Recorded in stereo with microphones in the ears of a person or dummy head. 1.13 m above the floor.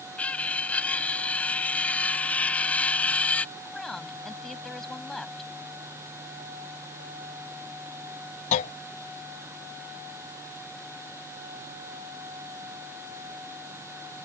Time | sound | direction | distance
0.2 | cutlery clinking | 10° left (ahead or behind) | ?
3.5 | a woman speaking | 5° left (ahead or behind) | ?
8.5 | a clunk | 35° left (ahead or behind) | ?